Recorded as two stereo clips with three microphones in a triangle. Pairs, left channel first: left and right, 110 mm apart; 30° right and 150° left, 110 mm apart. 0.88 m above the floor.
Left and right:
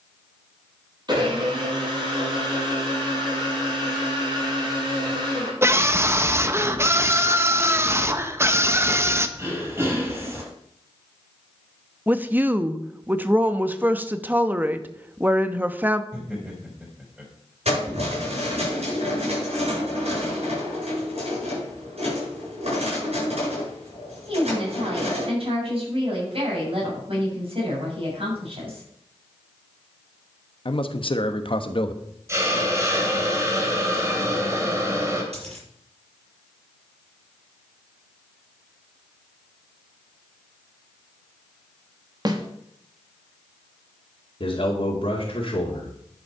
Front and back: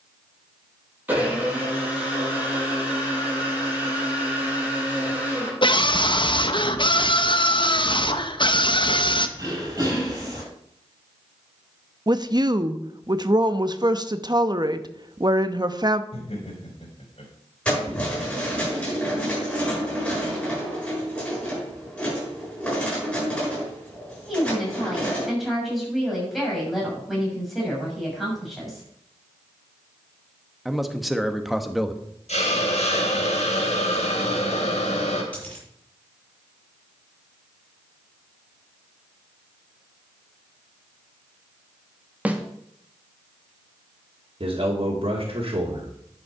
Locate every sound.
1.1 s a blender: 135° right, 6.5 m
5.6 s a scream: 30° right, 1.0 m
9.4 s throat clearing: 155° right, 7.5 m
12.1 s a woman speaking: 160° right, 0.8 m
16.1 s laughter: 5° right, 4 m
17.6 s keys jangling: 110° right, 8 m
24.3 s a woman speaking: 120° right, 6.5 m
30.6 s a man speaking: 60° left, 1.1 m
32.3 s a hiss: 25° right, 2.5 m
35.3 s a dropped coin: 110° right, 7.5 m
42.2 s a snare drum: 135° right, 1.5 m
44.4 s a man speaking: 120° left, 2 m